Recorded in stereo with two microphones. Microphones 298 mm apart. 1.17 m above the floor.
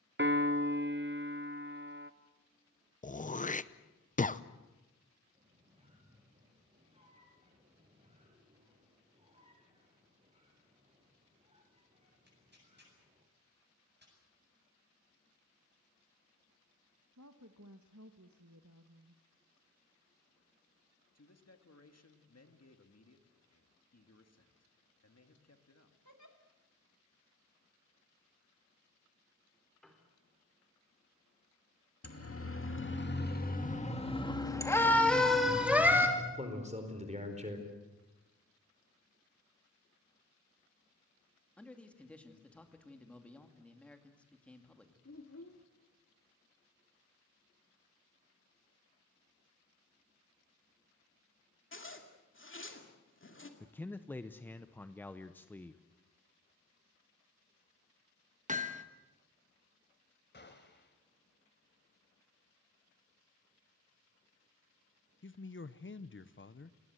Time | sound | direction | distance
0.2 | a piano | 40° right (ahead or behind) | 0.8 m
3.0 | throat clearing | 25° left (ahead or behind) | 0.6 m
5.3 | a squeak | 20° right (ahead or behind) | 5.5 m
12.3 | tearing paper | 35° right (ahead or behind) | 8 m
17.2 | a woman speaking | 70° right (ahead or behind) | 1.2 m
21.1 | a man speaking | 55° left (ahead or behind) | 1.8 m
26.1 | a giggle | 80° right | 2.5 m
29.8 | a piano | centre (ahead or behind) | 3.5 m
32.0 | a siren | 55° left (ahead or behind) | 2.5 m
36.2 | a man speaking | 25° right (ahead or behind) | 4.5 m
41.6 | a man speaking | 5° left (ahead or behind) | 2.5 m
45.0 | a child speaking | 60° left (ahead or behind) | 1.5 m
51.7 | a zipper | 40° left (ahead or behind) | 2.5 m
53.6 | a man speaking | 5° left (ahead or behind) | 0.8 m
58.5 | hammering | 25° right (ahead or behind) | 1.1 m
60.3 | a gunshot | 35° left (ahead or behind) | 2.5 m
65.2 | a man speaking | 40° left (ahead or behind) | 0.8 m